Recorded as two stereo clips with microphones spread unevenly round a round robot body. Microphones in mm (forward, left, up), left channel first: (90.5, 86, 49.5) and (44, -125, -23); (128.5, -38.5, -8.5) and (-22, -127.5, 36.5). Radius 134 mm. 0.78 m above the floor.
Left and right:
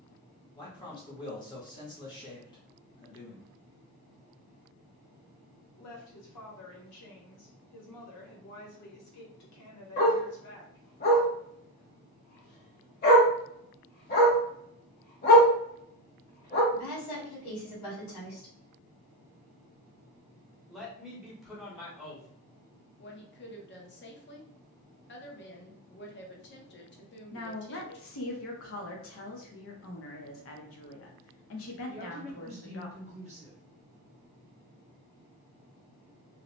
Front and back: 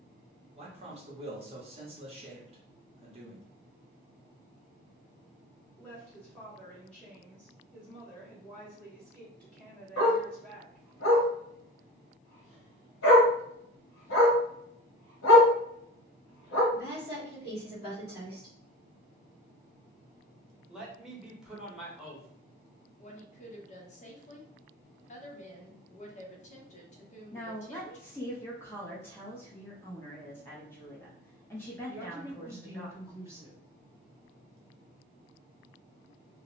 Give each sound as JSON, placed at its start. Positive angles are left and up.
{"t": 0.6, "sound": "a man speaking", "azimuth_deg": 165, "distance_m": 0.8}
{"t": 5.8, "sound": "a woman speaking", "azimuth_deg": 105, "distance_m": 1.0}
{"t": 10.0, "sound": "a dog barking", "azimuth_deg": 55, "distance_m": 1.0}
{"t": 16.7, "sound": "a woman speaking", "azimuth_deg": 95, "distance_m": 1.5}
{"t": 20.7, "sound": "a man speaking", "azimuth_deg": -45, "distance_m": 1.2}
{"t": 23.0, "sound": "a woman speaking", "azimuth_deg": 30, "distance_m": 0.8}
{"t": 27.3, "sound": "a woman speaking", "azimuth_deg": 85, "distance_m": 0.7}
{"t": 31.9, "sound": "a woman speaking", "azimuth_deg": -65, "distance_m": 1.3}